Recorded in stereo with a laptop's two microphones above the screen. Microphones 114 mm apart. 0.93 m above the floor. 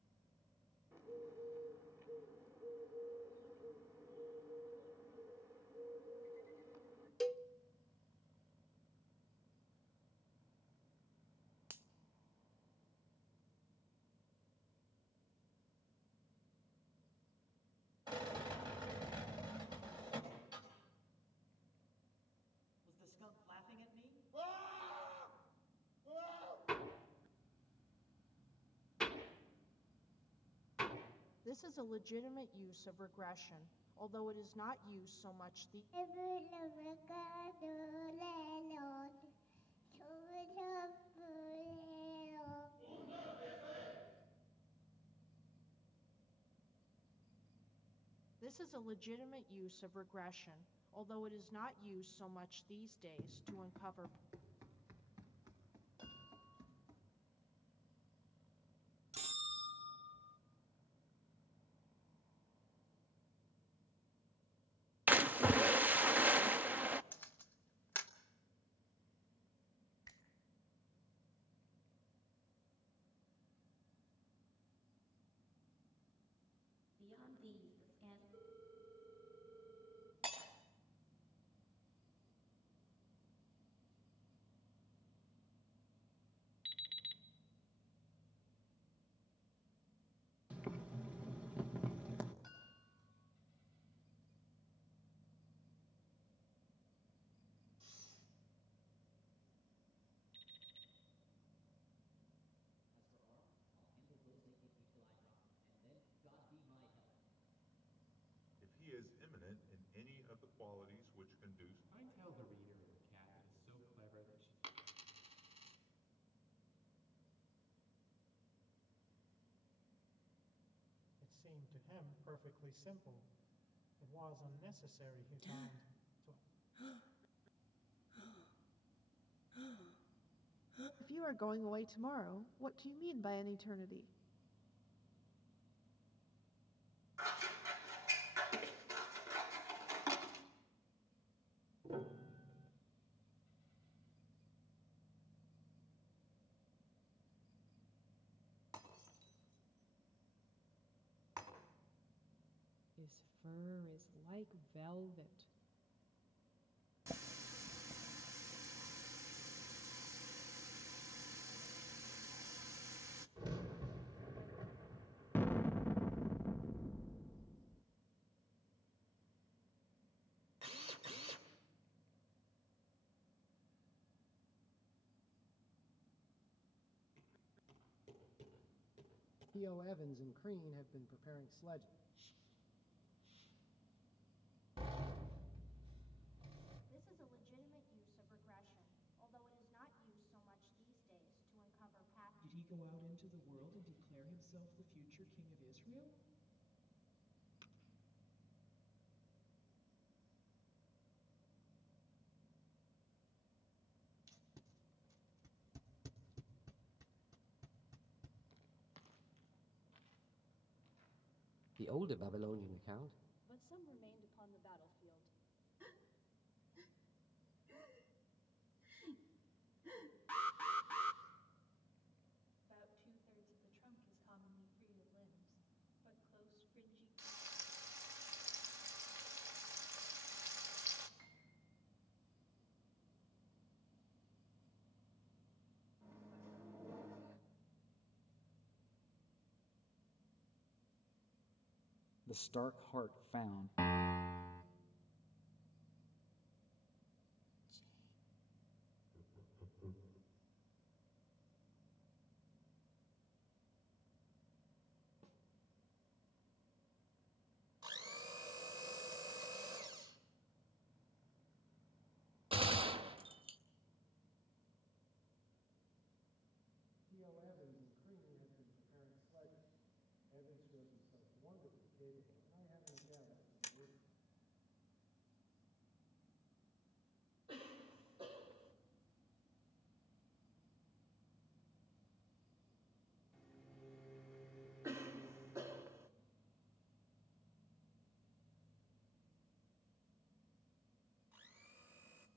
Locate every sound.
0.9 s a bird: 25° right (ahead or behind), 3 m
7.2 s a cowbell: 5° left (ahead or behind), 0.5 m
11.7 s a finger snap: 20° right (ahead or behind), 0.7 m
18.1 s a rattle: 45° right (ahead or behind), 4.5 m
22.9 s a man speaking: 65° right (ahead or behind), 9 m
24.3 s a scream: 70° right (ahead or behind), 4.5 m
26.7 s hammering: 5° left (ahead or behind), 4 m
31.4 s a woman speaking: 30° left (ahead or behind), 1.1 m
35.9 s singing: 10° left (ahead or behind), 1.6 m
42.8 s a shout: 80° right, 4.5 m
48.4 s a woman speaking: 5° left (ahead or behind), 0.7 m
53.2 s running footsteps: 20° right (ahead or behind), 3.5 m; by 57.0 s 40° right (ahead or behind), 6.5 m
56.0 s a chime: 45° right (ahead or behind), 4.5 m
59.1 s a bell: 70° right (ahead or behind), 0.8 m
65.1 s a splash: 15° right (ahead or behind), 0.6 m
67.1 s a camera shutter: 15° left (ahead or behind), 0.8 m
70.1 s a finger snap: 35° left (ahead or behind), 3.5 m
77.0 s a woman speaking: 60° right (ahead or behind), 7 m
78.3 s a ringtone: 35° right (ahead or behind), 2.5 m
80.2 s breaking glass: 55° right (ahead or behind), 4 m
86.7 s an alarm clock: 5° right (ahead or behind), 1.7 m
90.5 s boiling: 15° right (ahead or behind), 1.0 m
92.4 s a chime: 35° right (ahead or behind), 7 m
97.8 s breathing: 55° right (ahead or behind), 3 m
100.3 s an alarm clock: 65° right (ahead or behind), 7 m
102.9 s a man speaking: 85° right, 9 m
108.6 s a man speaking: 20° right (ahead or behind), 3 m
111.9 s a man speaking: 65° right (ahead or behind), 9 m
114.6 s a dropped coin: 65° right (ahead or behind), 1.7 m
121.2 s a man speaking: 45° right (ahead or behind), 4 m
125.4 s a gasp: 50° left (ahead or behind), 2.5 m
131.0 s a woman speaking: 40° left (ahead or behind), 0.7 m
137.2 s scissors: 25° right (ahead or behind), 2.5 m
141.8 s a piano: 60° right (ahead or behind), 1.6 m
148.7 s breaking glass: 35° right (ahead or behind), 3.5 m
153.0 s a woman speaking: 55° right (ahead or behind), 0.6 m
157.1 s a running tap: 25° right (ahead or behind), 0.7 m
163.4 s a crack: 40° right (ahead or behind), 2 m
165.3 s an explosion: 20° left (ahead or behind), 0.8 m
170.6 s a drill: 60° right (ahead or behind), 2.5 m
177.2 s knocking: 85° right, 8.5 m
179.5 s a man speaking: 35° left (ahead or behind), 0.5 m
182.1 s a whoosh: 65° right (ahead or behind), 5 m
184.8 s a sliding door: 55° right (ahead or behind), 1.6 m
186.9 s a woman speaking: centre (ahead or behind), 2 m
192.4 s a woman speaking: 75° right (ahead or behind), 8 m
197.6 s tapping: 45° right (ahead or behind), 1.8 m
204.3 s tape being pulled: 30° right (ahead or behind), 2 m
208.5 s footsteps: 60° right (ahead or behind), 1.8 m; by 212.8 s 70° right (ahead or behind), 8 m
211.8 s a man speaking: 45° right (ahead or behind), 0.7 m
213.4 s a woman speaking: 45° left (ahead or behind), 2 m
215.8 s a gasp: 15° right (ahead or behind), 1.2 m
220.3 s an alarm: 15° left (ahead or behind), 2 m
222.6 s a woman speaking: 85° right, 5.5 m
227.2 s frying: 25° right (ahead or behind), 1.1 m
231.2 s a piano: 35° right (ahead or behind), 4.5 m
236.0 s a microwave: 20° right (ahead or behind), 1.3 m
242.3 s a man speaking: 60° left (ahead or behind), 0.7 m
243.8 s a piano: 25° left (ahead or behind), 1.8 m
247.7 s whispering: 30° left (ahead or behind), 3 m
249.1 s laughter: 25° right (ahead or behind), 2.0 m
255.2 s a snare drum: 75° right (ahead or behind), 1.3 m
257.8 s a blender: 40° right (ahead or behind), 1.4 m
262.5 s a gunshot: 50° right (ahead or behind), 0.9 m
267.1 s a man speaking: 55° right (ahead or behind), 5.5 m
272.9 s a camera shutter: 75° left (ahead or behind), 0.7 m
277.5 s a cough: 50° right (ahead or behind), 4.5 m
283.3 s a microwave: 5° left (ahead or behind), 2 m
284.8 s a cough: 25° right (ahead or behind), 2.0 m
291.3 s a blender: 15° right (ahead or behind), 2.0 m